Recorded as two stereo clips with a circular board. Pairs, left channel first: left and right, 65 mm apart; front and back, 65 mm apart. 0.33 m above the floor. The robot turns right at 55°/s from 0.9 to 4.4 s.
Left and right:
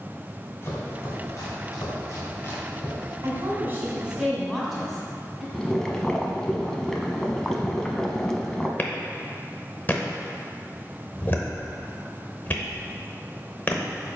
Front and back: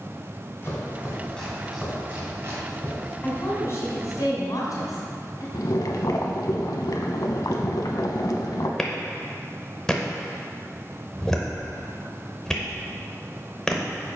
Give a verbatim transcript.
I told her she could stay and watch us.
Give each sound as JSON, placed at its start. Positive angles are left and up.
{"t": 0.6, "sound": "chopping", "azimuth_deg": 50, "distance_m": 2.5}
{"t": 3.2, "sound": "a woman speaking", "azimuth_deg": -65, "distance_m": 2.0}
{"t": 5.5, "sound": "boiling", "azimuth_deg": 10, "distance_m": 0.6}
{"t": 8.8, "sound": "a clap", "azimuth_deg": 70, "distance_m": 0.7}